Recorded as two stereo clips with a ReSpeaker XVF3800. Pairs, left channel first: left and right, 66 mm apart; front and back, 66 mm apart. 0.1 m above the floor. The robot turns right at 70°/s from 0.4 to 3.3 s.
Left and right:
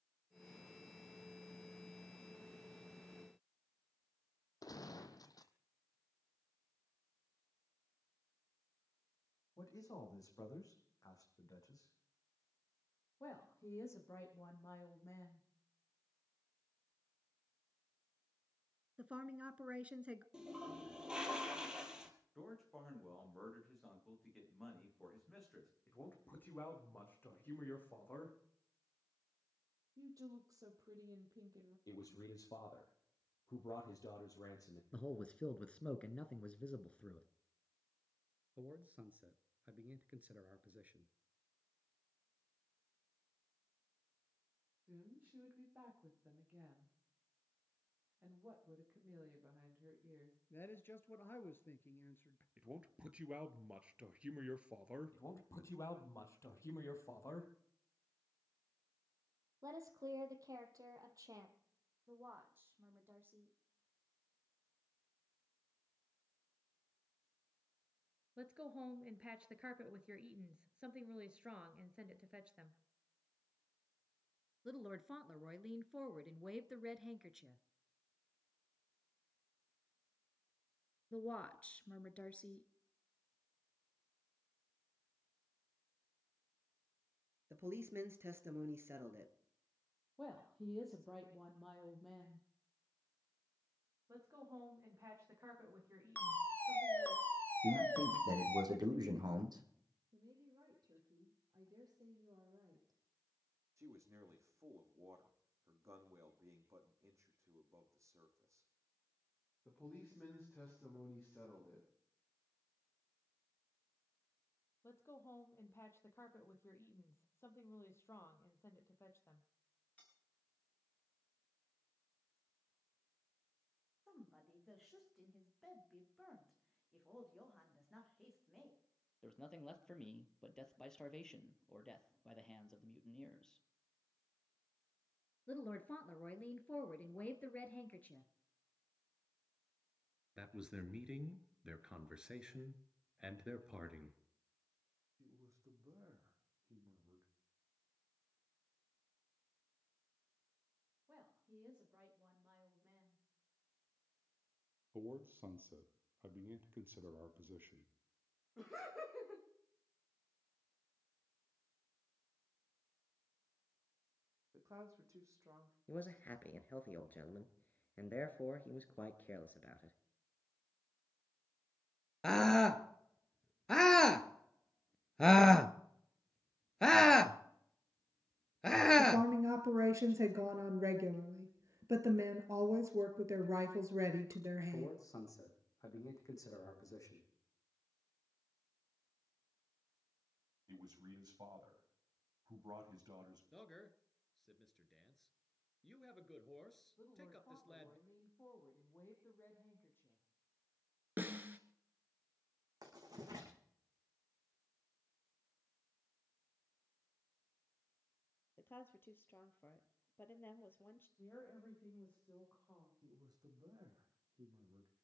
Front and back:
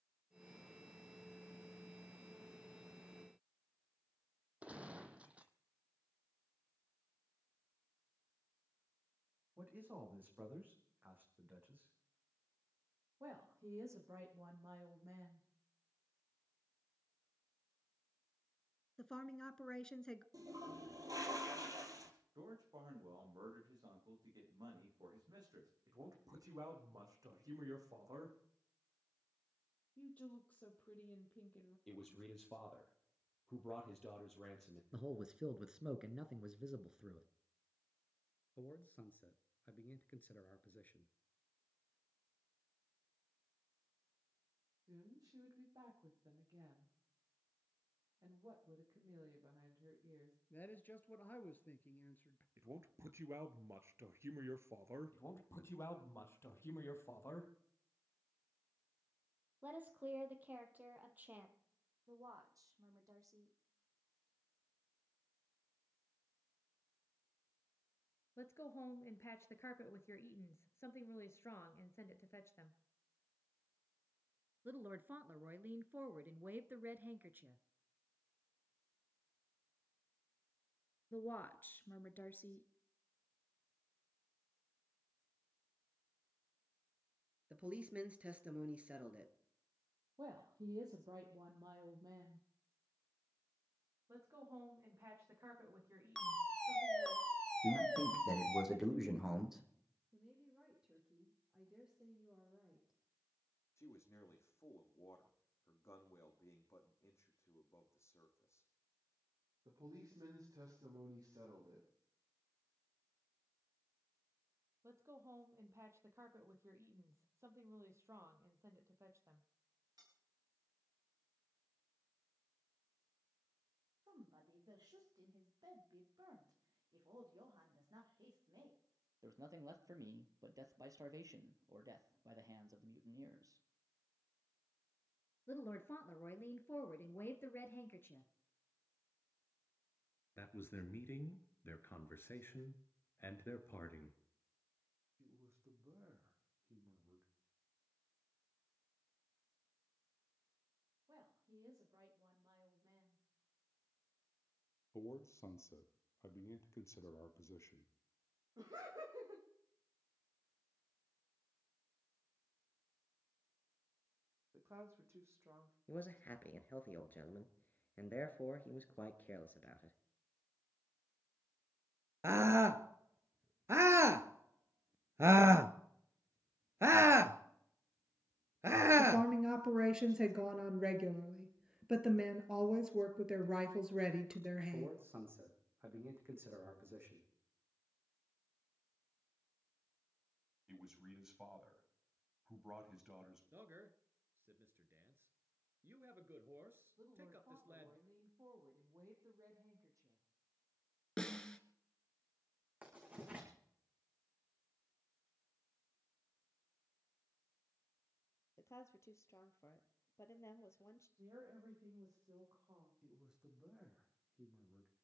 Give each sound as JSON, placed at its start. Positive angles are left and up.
{"t": 4.6, "sound": "a gunshot", "azimuth_deg": 110, "distance_m": 1.3}
{"t": 9.6, "sound": "a man speaking", "azimuth_deg": 120, "distance_m": 6.0}
{"t": 13.2, "sound": "a woman speaking", "azimuth_deg": 135, "distance_m": 6.5}
{"t": 19.0, "sound": "a woman speaking", "azimuth_deg": -60, "distance_m": 1.1}
{"t": 20.3, "sound": "a toilet flushing", "azimuth_deg": -165, "distance_m": 3.0}
{"t": 22.4, "sound": "a man speaking", "azimuth_deg": 180, "distance_m": 8.0}
{"t": 25.9, "sound": "a man speaking", "azimuth_deg": 155, "distance_m": 6.5}
{"t": 30.0, "sound": "a woman speaking", "azimuth_deg": -65, "distance_m": 3.0}
{"t": 31.9, "sound": "a man speaking", "azimuth_deg": 85, "distance_m": 3.0}
{"t": 34.9, "sound": "a man speaking", "azimuth_deg": 120, "distance_m": 1.1}
{"t": 38.6, "sound": "a man speaking", "azimuth_deg": -40, "distance_m": 1.3}
{"t": 44.9, "sound": "a woman speaking", "azimuth_deg": -155, "distance_m": 8.5}
{"t": 50.5, "sound": "a man speaking", "azimuth_deg": 50, "distance_m": 1.6}
{"t": 52.6, "sound": "a man speaking", "azimuth_deg": -155, "distance_m": 1.5}
{"t": 55.1, "sound": "a man speaking", "azimuth_deg": 50, "distance_m": 3.5}
{"t": 59.6, "sound": "a woman speaking", "azimuth_deg": -115, "distance_m": 3.5}
{"t": 62.1, "sound": "a woman speaking", "azimuth_deg": -145, "distance_m": 4.0}
{"t": 68.4, "sound": "a woman speaking", "azimuth_deg": -20, "distance_m": 1.9}
{"t": 74.7, "sound": "a woman speaking", "azimuth_deg": -170, "distance_m": 1.2}
{"t": 81.1, "sound": "a woman speaking", "azimuth_deg": 35, "distance_m": 1.5}
{"t": 87.5, "sound": "a man speaking", "azimuth_deg": -120, "distance_m": 2.5}
{"t": 90.2, "sound": "a woman speaking", "azimuth_deg": 180, "distance_m": 2.5}
{"t": 94.1, "sound": "a woman speaking", "azimuth_deg": -135, "distance_m": 9.5}
{"t": 96.2, "sound": "a fire alarm", "azimuth_deg": 70, "distance_m": 2.5}
{"t": 97.6, "sound": "a man speaking", "azimuth_deg": -95, "distance_m": 4.0}
{"t": 100.1, "sound": "a woman speaking", "azimuth_deg": -100, "distance_m": 4.5}
{"t": 103.8, "sound": "a man speaking", "azimuth_deg": -45, "distance_m": 4.5}
{"t": 109.7, "sound": "a man speaking", "azimuth_deg": 180, "distance_m": 7.0}
{"t": 114.8, "sound": "a woman speaking", "azimuth_deg": 140, "distance_m": 3.0}
{"t": 120.0, "sound": "cutlery clinking", "azimuth_deg": 160, "distance_m": 8.5}
{"t": 124.1, "sound": "a woman speaking", "azimuth_deg": 180, "distance_m": 7.0}
{"t": 129.2, "sound": "a man speaking", "azimuth_deg": 170, "distance_m": 2.5}
{"t": 135.5, "sound": "a woman speaking", "azimuth_deg": 35, "distance_m": 1.9}
{"t": 140.4, "sound": "a man speaking", "azimuth_deg": -20, "distance_m": 2.0}
{"t": 145.2, "sound": "a man speaking", "azimuth_deg": -130, "distance_m": 5.0}
{"t": 151.1, "sound": "a woman speaking", "azimuth_deg": -155, "distance_m": 8.5}
{"t": 154.9, "sound": "a man speaking", "azimuth_deg": -35, "distance_m": 2.0}
{"t": 158.6, "sound": "laughter", "azimuth_deg": 180, "distance_m": 7.0}
{"t": 164.5, "sound": "a woman speaking", "azimuth_deg": -130, "distance_m": 4.5}
{"t": 165.9, "sound": "a man speaking", "azimuth_deg": 45, "distance_m": 1.7}
{"t": 172.2, "sound": "a scream", "azimuth_deg": 170, "distance_m": 1.4}
{"t": 179.0, "sound": "a woman speaking", "azimuth_deg": -105, "distance_m": 2.5}
{"t": 184.7, "sound": "a man speaking", "azimuth_deg": 125, "distance_m": 6.5}
{"t": 190.7, "sound": "a man speaking", "azimuth_deg": -100, "distance_m": 6.0}
{"t": 193.5, "sound": "a man speaking", "azimuth_deg": 175, "distance_m": 1.9}
{"t": 197.0, "sound": "a woman speaking", "azimuth_deg": 150, "distance_m": 4.0}
{"t": 201.2, "sound": "a snare drum", "azimuth_deg": -70, "distance_m": 1.9}
{"t": 202.8, "sound": "writing", "azimuth_deg": -115, "distance_m": 6.5}
{"t": 208.6, "sound": "a woman speaking", "azimuth_deg": 35, "distance_m": 2.5}
{"t": 211.2, "sound": "a woman speaking", "azimuth_deg": 160, "distance_m": 6.0}
{"t": 213.0, "sound": "a man speaking", "azimuth_deg": -100, "distance_m": 4.5}